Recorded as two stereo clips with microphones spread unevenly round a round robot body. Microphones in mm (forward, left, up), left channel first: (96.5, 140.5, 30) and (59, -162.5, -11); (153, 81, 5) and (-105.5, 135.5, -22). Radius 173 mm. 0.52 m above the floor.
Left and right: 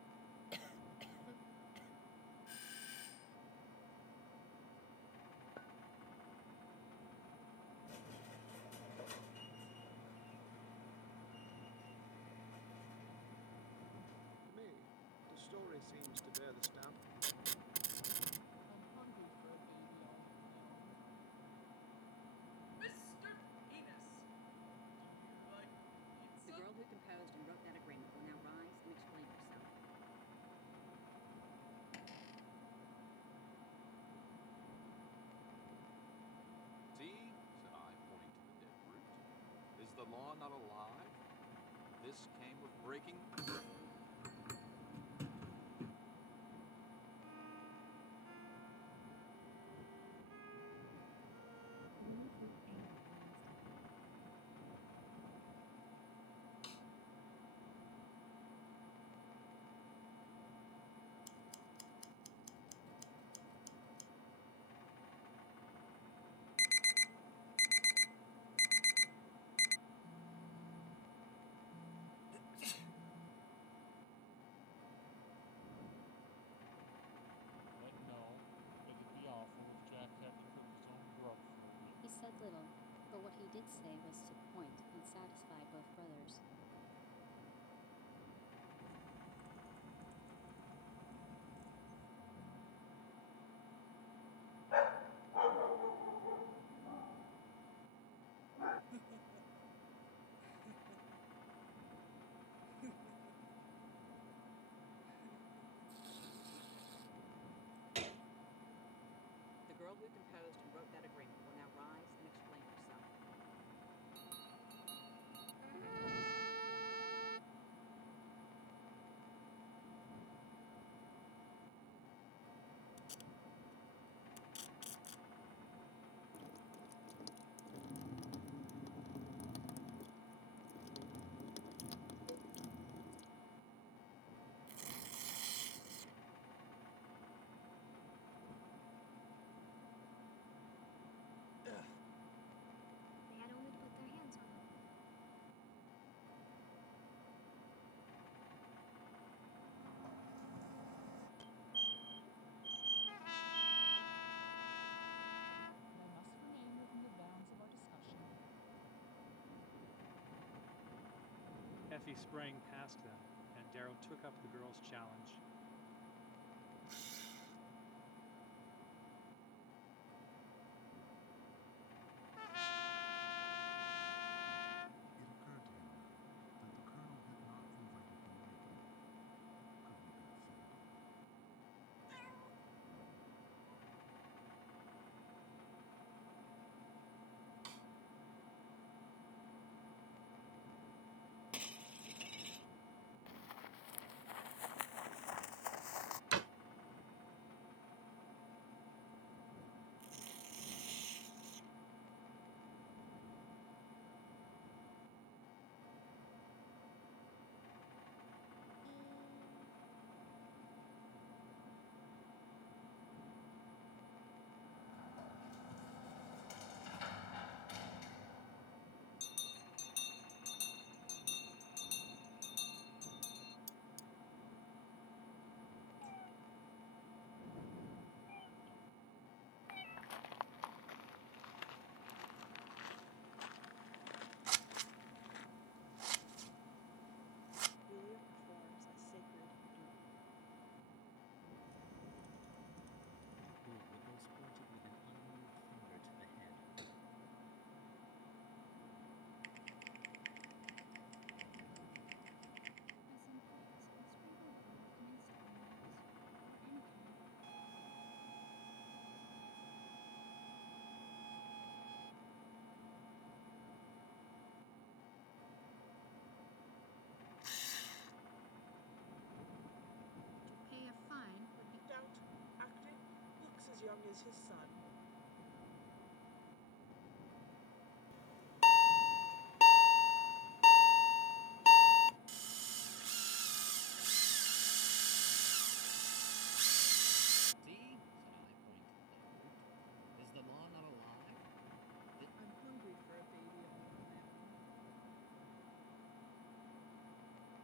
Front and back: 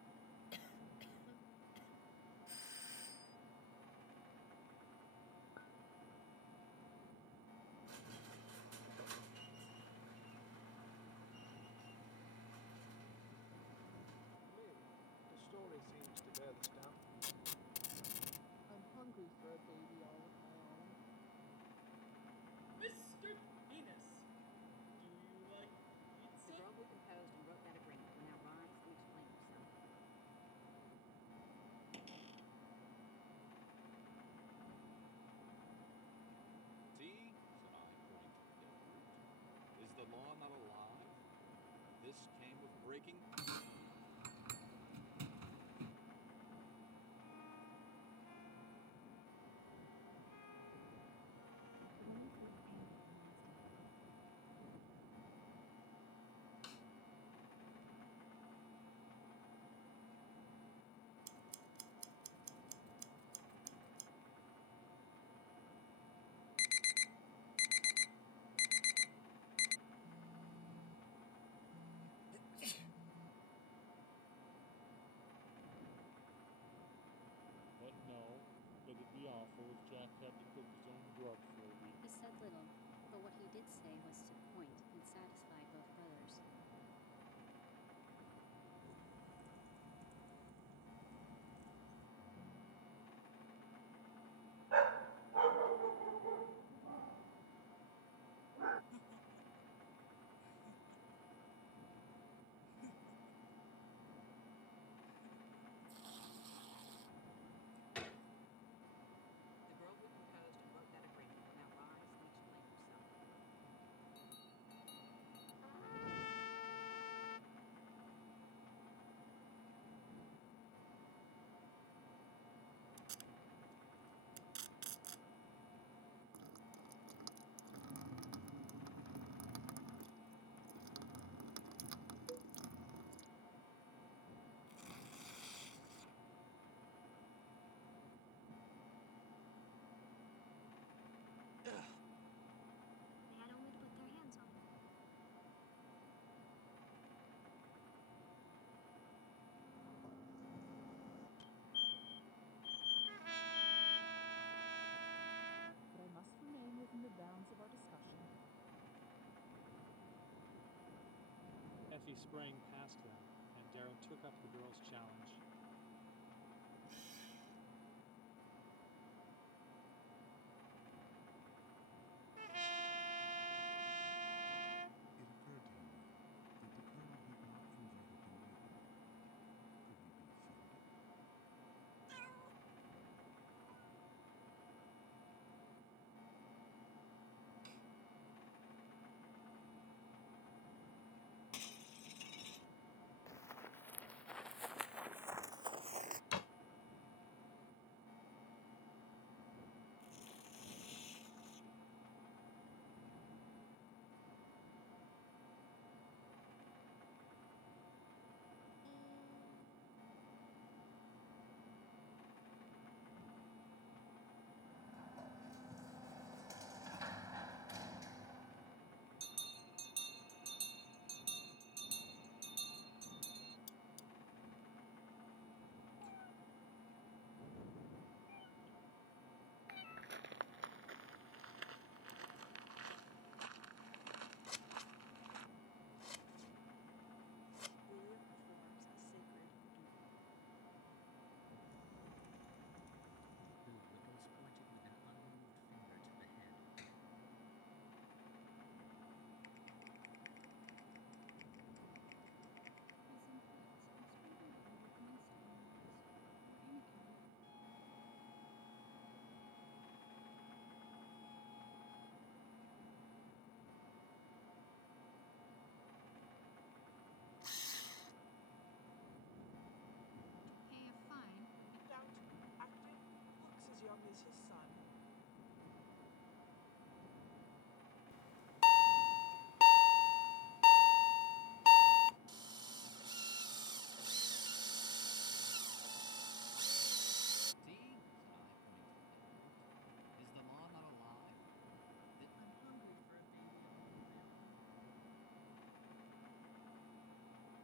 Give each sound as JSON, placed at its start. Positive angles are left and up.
{"t": 0.5, "sound": "a cough", "azimuth_deg": -10}
{"t": 2.5, "sound": "a doorbell", "azimuth_deg": 90}
{"t": 5.6, "sound": "a clink", "azimuth_deg": 5}
{"t": 7.9, "sound": "a squeak", "azimuth_deg": 155}
{"t": 14.5, "sound": "a man speaking", "azimuth_deg": -80}
{"t": 16.0, "sound": "tape being pulled", "azimuth_deg": -60}
{"t": 18.7, "sound": "a woman speaking", "azimuth_deg": 65}
{"t": 22.8, "sound": "a shout", "azimuth_deg": 105}
{"t": 26.4, "sound": "a woman speaking", "azimuth_deg": -70}
{"t": 31.9, "sound": "a cupboard door", "azimuth_deg": 100}
{"t": 37.0, "sound": "a man speaking", "azimuth_deg": -175}
{"t": 43.3, "sound": "a bell", "azimuth_deg": 180}
{"t": 47.2, "sound": "a violin", "azimuth_deg": -50}
{"t": 52.0, "sound": "a woman speaking", "azimuth_deg": -145}
{"t": 56.6, "sound": "a snare drum", "azimuth_deg": 10}
{"t": 61.3, "sound": "scissors", "azimuth_deg": 175}
{"t": 66.6, "sound": "an alarm", "azimuth_deg": 0}
{"t": 69.9, "sound": "a phone buzzing", "azimuth_deg": 175}
{"t": 72.3, "sound": "a sneeze", "azimuth_deg": 50}
{"t": 77.8, "sound": "a man speaking", "azimuth_deg": 105}
{"t": 82.0, "sound": "a woman speaking", "azimuth_deg": 10}
{"t": 88.8, "sound": "a crack", "azimuth_deg": -155}
{"t": 92.2, "sound": "a ringtone", "azimuth_deg": 45}
{"t": 94.7, "sound": "a dog barking", "azimuth_deg": 135}
{"t": 98.9, "sound": "laughter", "azimuth_deg": -40}
{"t": 105.9, "sound": "tearing paper", "azimuth_deg": -160}
{"t": 108.0, "sound": "a gunshot", "azimuth_deg": -105}
{"t": 109.7, "sound": "a woman speaking", "azimuth_deg": -10}
{"t": 114.2, "sound": "a bell", "azimuth_deg": -75}
{"t": 115.6, "sound": "a trumpet", "azimuth_deg": -55}
{"t": 123.0, "sound": "tape being pulled", "azimuth_deg": 155}
{"t": 126.3, "sound": "dripping", "azimuth_deg": 155}
{"t": 132.3, "sound": "a cowbell", "azimuth_deg": -90}
{"t": 134.7, "sound": "tearing paper", "azimuth_deg": -100}
{"t": 141.6, "sound": "a gasp", "azimuth_deg": 145}
{"t": 143.3, "sound": "a woman speaking", "azimuth_deg": 25}
{"t": 149.5, "sound": "a sliding door", "azimuth_deg": -90}
{"t": 151.4, "sound": "a fire alarm", "azimuth_deg": 0}
{"t": 153.1, "sound": "a trumpet", "azimuth_deg": 130}
{"t": 155.9, "sound": "a woman speaking", "azimuth_deg": 85}
{"t": 161.9, "sound": "a man speaking", "azimuth_deg": -175}
{"t": 166.8, "sound": "a drill", "azimuth_deg": -125}
{"t": 172.4, "sound": "a trumpet", "azimuth_deg": 105}
{"t": 175.2, "sound": "a man speaking", "azimuth_deg": 45}
{"t": 182.1, "sound": "a cat meowing", "azimuth_deg": 175}
{"t": 187.7, "sound": "a snare drum", "azimuth_deg": -125}
{"t": 191.5, "sound": "breaking glass", "azimuth_deg": -10}
{"t": 193.3, "sound": "running footsteps", "azimuth_deg": 65}
{"t": 196.3, "sound": "a door slam", "azimuth_deg": -60}
{"t": 200.0, "sound": "tearing paper", "azimuth_deg": -85}
{"t": 208.8, "sound": "a guitar", "azimuth_deg": 30}
{"t": 214.7, "sound": "a sliding door", "azimuth_deg": 90}
{"t": 219.2, "sound": "a bell", "azimuth_deg": 125}
{"t": 223.7, "sound": "cutlery clinking", "azimuth_deg": 5}
{"t": 226.0, "sound": "a cat meowing", "azimuth_deg": 15}
{"t": 229.7, "sound": "footsteps", "azimuth_deg": 115}
{"t": 234.5, "sound": "scissors", "azimuth_deg": -90}
{"t": 237.9, "sound": "a woman speaking", "azimuth_deg": 10}
{"t": 241.6, "sound": "a crack", "azimuth_deg": -50}
{"t": 243.7, "sound": "a man speaking", "azimuth_deg": 20}
{"t": 246.8, "sound": "a gunshot", "azimuth_deg": -20}
{"t": 249.4, "sound": "typing on a keyboard", "azimuth_deg": -95}
{"t": 253.1, "sound": "a woman speaking", "azimuth_deg": -140}
{"t": 257.4, "sound": "a violin", "azimuth_deg": -80}
{"t": 267.4, "sound": "a drill", "azimuth_deg": 65}
{"t": 270.5, "sound": "a woman speaking", "azimuth_deg": -50}
{"t": 271.9, "sound": "a woman speaking", "azimuth_deg": -55}
{"t": 278.1, "sound": "a bell", "azimuth_deg": 10}
{"t": 282.3, "sound": "a drill", "azimuth_deg": -120}
{"t": 287.6, "sound": "a man speaking", "azimuth_deg": -55}
{"t": 292.4, "sound": "a woman speaking", "azimuth_deg": -35}